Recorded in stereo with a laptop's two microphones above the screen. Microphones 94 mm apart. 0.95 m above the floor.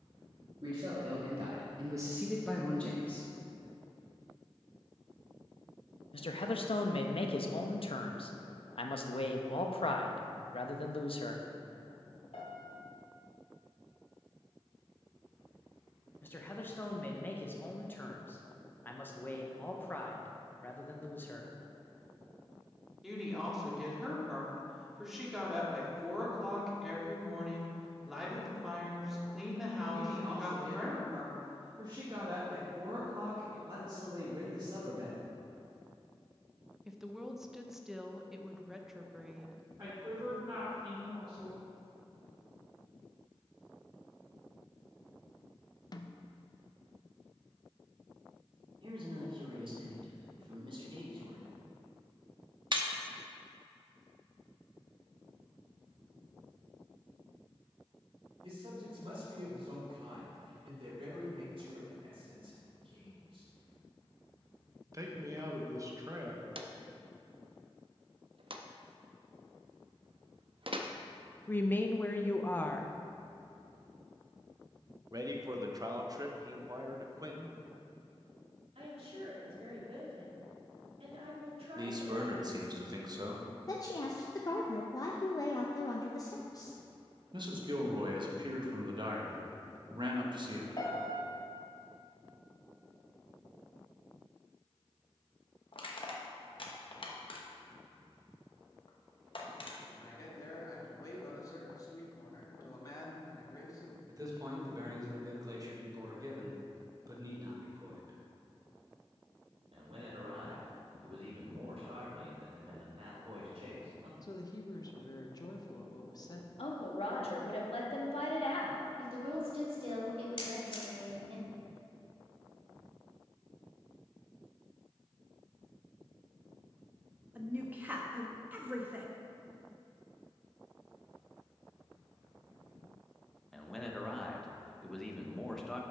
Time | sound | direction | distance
0.6 | a man speaking | 55° right (ahead or behind) | 1.7 m
6.1 | a man speaking | 65° left (ahead or behind) | 0.8 m
12.3 | a piano | 80° left | 2.5 m
16.2 | a man speaking | 20° left (ahead or behind) | 0.9 m
23.0 | a woman speaking | 5° right (ahead or behind) | 2.5 m
29.9 | a woman speaking | 45° right (ahead or behind) | 1.4 m
33.7 | a man speaking | 50° right (ahead or behind) | 1.2 m
36.9 | a woman speaking | 5° right (ahead or behind) | 0.6 m
39.8 | a woman speaking | 35° right (ahead or behind) | 3 m
45.9 | a snare drum | 40° left (ahead or behind) | 0.5 m
48.8 | a man speaking | 55° right (ahead or behind) | 2.5 m
52.7 | breaking glass | 50° right (ahead or behind) | 0.7 m
58.4 | a man speaking | 65° right (ahead or behind) | 2.5 m
64.9 | a man speaking | 35° right (ahead or behind) | 1.0 m
66.5 | a drawer | 60° right (ahead or behind) | 0.6 m
71.5 | a woman speaking | 20° left (ahead or behind) | 0.6 m
75.1 | a man speaking | 40° right (ahead or behind) | 0.8 m
78.8 | a woman speaking | 75° right (ahead or behind) | 1.9 m
81.8 | a man speaking | 45° right (ahead or behind) | 1.0 m
83.7 | a woman speaking | 35° left (ahead or behind) | 0.7 m
87.3 | a man speaking | 50° right (ahead or behind) | 1.3 m
90.8 | a piano | 40° left (ahead or behind) | 1.8 m
95.7 | crushing | 55° left (ahead or behind) | 0.9 m
99.9 | a man speaking | 35° left (ahead or behind) | 1.2 m
104.1 | a man speaking | 40° right (ahead or behind) | 1.3 m
109.7 | a man speaking | 80° right | 2.5 m
114.2 | a woman speaking | 40° left (ahead or behind) | 0.8 m
116.6 | a woman speaking | 70° left (ahead or behind) | 1.3 m
119.0 | a woman speaking | 70° right (ahead or behind) | 3 m
120.4 | a camera shutter | 60° left (ahead or behind) | 1.4 m
127.3 | a woman speaking | 20° right (ahead or behind) | 0.9 m
133.5 | a man speaking | 5° left (ahead or behind) | 1.1 m